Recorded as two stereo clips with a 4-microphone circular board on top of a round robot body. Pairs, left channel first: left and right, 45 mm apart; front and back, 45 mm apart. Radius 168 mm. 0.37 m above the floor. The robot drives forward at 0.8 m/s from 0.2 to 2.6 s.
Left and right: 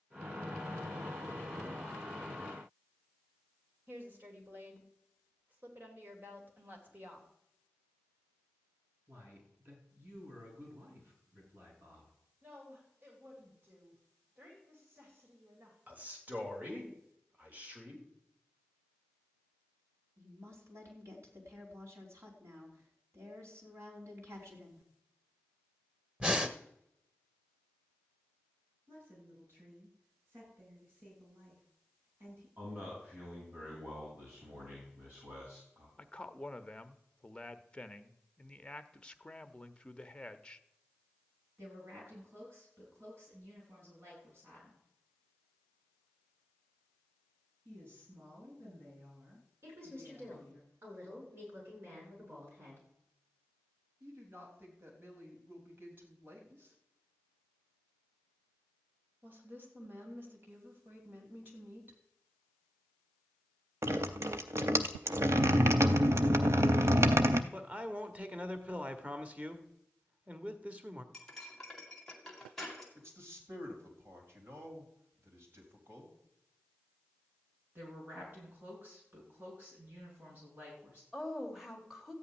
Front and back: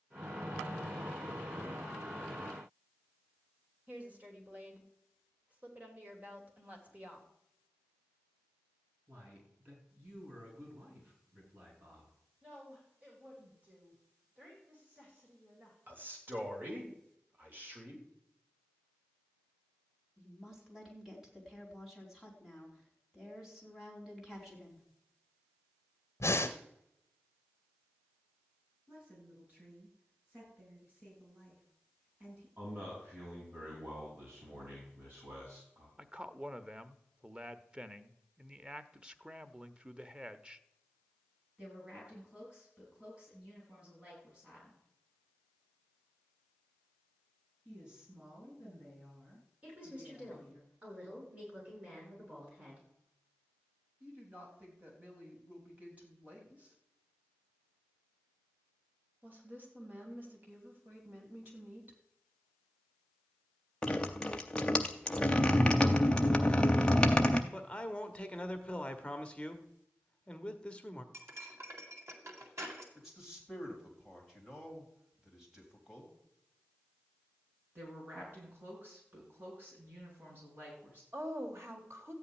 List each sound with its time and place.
3.9 s a woman speaking: 130° right, 3 m
9.1 s a man speaking: 135° right, 5.5 m
12.4 s a woman speaking: 130° right, 3.5 m
15.9 s a man speaking: 140° right, 3.5 m
20.2 s a woman speaking: 100° right, 4 m
26.2 s breathing: 20° right, 0.8 m
28.9 s a woman speaking: 130° right, 8.5 m
32.6 s a man speaking: 135° right, 4.5 m
36.0 s a man speaking: 135° left, 1.1 m
41.6 s a woman speaking: 115° right, 8.5 m
47.6 s a woman speaking: 110° right, 7 m
49.6 s a woman speaking: 120° right, 8.5 m
54.0 s a woman speaking: 125° right, 3.5 m
59.2 s a woman speaking: 135° right, 3 m
63.8 s dripping: 75° right, 0.5 m
67.5 s a man speaking: 55° right, 1.7 m
71.1 s cutlery clinking: 170° left, 2 m
73.0 s a man speaking: 100° right, 3.5 m
77.8 s a woman speaking: 140° right, 6 m
81.1 s a woman speaking: 175° right, 2.5 m